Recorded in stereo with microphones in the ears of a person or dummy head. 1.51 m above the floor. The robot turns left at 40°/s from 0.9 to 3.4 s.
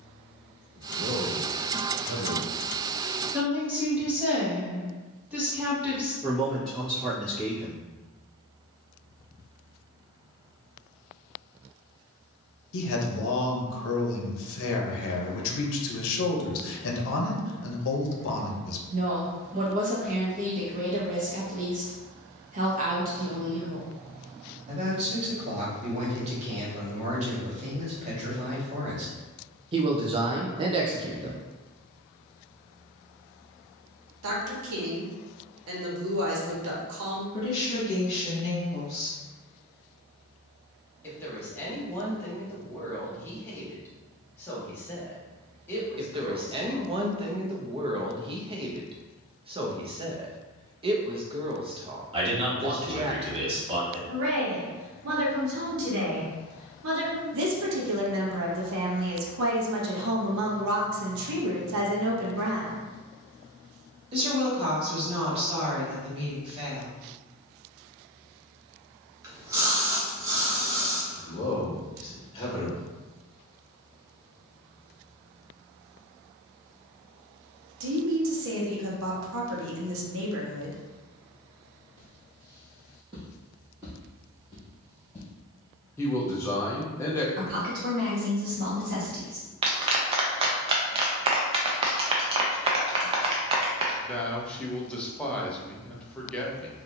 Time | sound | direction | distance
0.8 | a man speaking | 30° right | 0.7 m
3.3 | a woman speaking | 5° right (ahead or behind) | 1.6 m
6.2 | a man speaking | 5° left (ahead or behind) | 1.9 m
12.7 | a man speaking | 75° left (ahead or behind) | 0.9 m
18.9 | a woman speaking | 40° right (ahead or behind) | 0.7 m
24.7 | a man speaking | 40° right (ahead or behind) | 1.6 m
29.7 | a man speaking | 30° right (ahead or behind) | 0.6 m
34.2 | a woman speaking | 80° right | 1.3 m
37.3 | a woman speaking | 45° left (ahead or behind) | 1.8 m
41.0 | a woman speaking | 15° left (ahead or behind) | 1.2 m
46.0 | a woman speaking | 30° right (ahead or behind) | 0.6 m
52.1 | a man speaking | 30° right (ahead or behind) | 1.3 m
54.1 | a woman speaking | 75° right (ahead or behind) | 1.2 m
57.3 | a woman speaking | 75° right (ahead or behind) | 0.9 m
64.1 | a woman speaking | 30° right (ahead or behind) | 1.4 m
69.2 | a splash | 15° right (ahead or behind) | 1.1 m
71.1 | a man speaking | 30° left (ahead or behind) | 1.7 m
77.8 | a woman speaking | 70° right (ahead or behind) | 1.0 m
82.0 | footsteps | 20° right (ahead or behind) | 1.8 m
86.0 | a man speaking | 15° left (ahead or behind) | 0.6 m
87.4 | a woman speaking | 50° right (ahead or behind) | 1.0 m
89.6 | a clap | 30° right (ahead or behind) | 0.6 m
94.0 | a man speaking | 5° left (ahead or behind) | 0.7 m